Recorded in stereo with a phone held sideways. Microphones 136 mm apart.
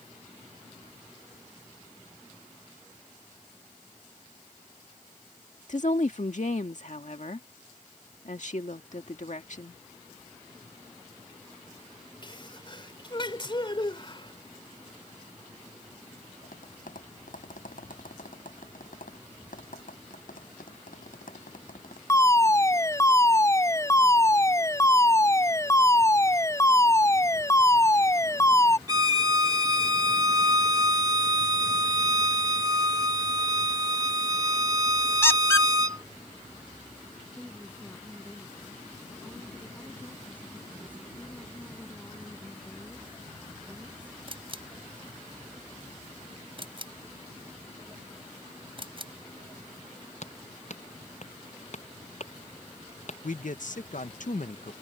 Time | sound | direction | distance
5.7 | a woman speaking | 65° left (ahead or behind) | ?
12.2 | a sneeze | 35° left (ahead or behind) | ?
16.4 | tapping | 85° left | ?
22.1 | a fire alarm | 20° left (ahead or behind) | ?
28.9 | a violin | 30° right (ahead or behind) | ?
35.2 | a squeak | 20° left (ahead or behind) | ?
37.4 | a woman speaking | 10° left (ahead or behind) | ?
44.3 | a camera shutter | 40° right (ahead or behind) | ?
50.2 | hammering | 60° left (ahead or behind) | ?
53.2 | a man speaking | 70° left (ahead or behind) | ?